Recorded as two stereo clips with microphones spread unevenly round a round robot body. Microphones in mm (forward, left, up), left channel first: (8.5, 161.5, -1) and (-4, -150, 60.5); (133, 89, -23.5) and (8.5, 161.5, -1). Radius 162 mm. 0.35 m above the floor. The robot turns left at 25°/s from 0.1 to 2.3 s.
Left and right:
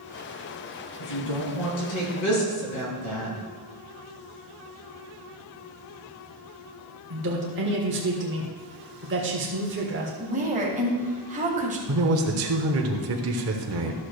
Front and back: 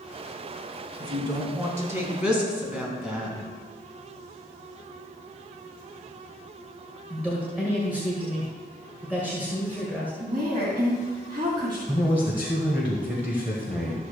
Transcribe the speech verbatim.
If you don't want to take risks about that, don't any of you speak to me. That she smoothed her dress. Where? And how could she? When was the two hundred fifty-fifth name?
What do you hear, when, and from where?
1.0 s a woman speaking: 100° left, 4 m; by 3.4 s 65° left, 4 m
7.1 s a man speaking: 120° right, 1.5 m
10.2 s a woman speaking: 165° right, 2 m
11.9 s a man speaking: 120° right, 1.1 m